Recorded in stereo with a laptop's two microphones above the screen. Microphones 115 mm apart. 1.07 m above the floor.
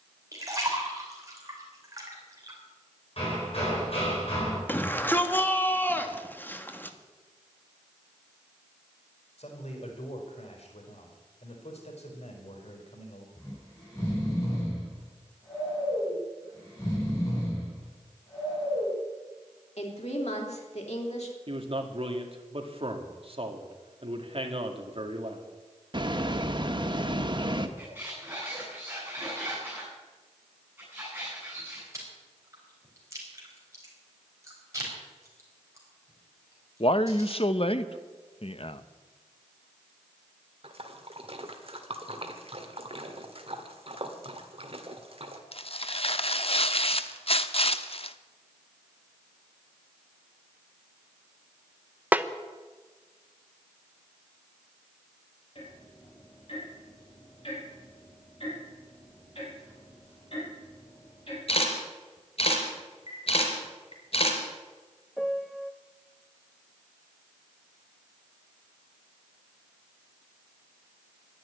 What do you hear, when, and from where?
0.3 s a splash: 30° right (ahead or behind), 3.5 m
3.2 s hammering: 55° left (ahead or behind), 9 m
4.7 s a shout: 15° left (ahead or behind), 1.3 m
9.4 s a man speaking: 65° left (ahead or behind), 4.5 m
13.3 s snoring: 25° left (ahead or behind), 7.5 m
19.8 s a woman speaking: 65° left (ahead or behind), 3.5 m
21.5 s a man speaking: 50° right (ahead or behind), 2 m
25.9 s a bird: 40° right (ahead or behind), 1.3 m
27.8 s a squeak: 15° right (ahead or behind), 8 m
31.9 s chewing: 25° right (ahead or behind), 4 m
36.8 s a man speaking: 50° left (ahead or behind), 0.8 m
40.6 s a splash: 55° right (ahead or behind), 1.5 m
45.5 s tearing paper: 55° left (ahead or behind), 0.8 m
52.1 s a snare drum: 15° right (ahead or behind), 0.9 m
55.5 s ticking: 50° left (ahead or behind), 7.5 m
61.5 s a camera shutter: 55° left (ahead or behind), 4.5 m
65.2 s a piano: centre (ahead or behind), 0.5 m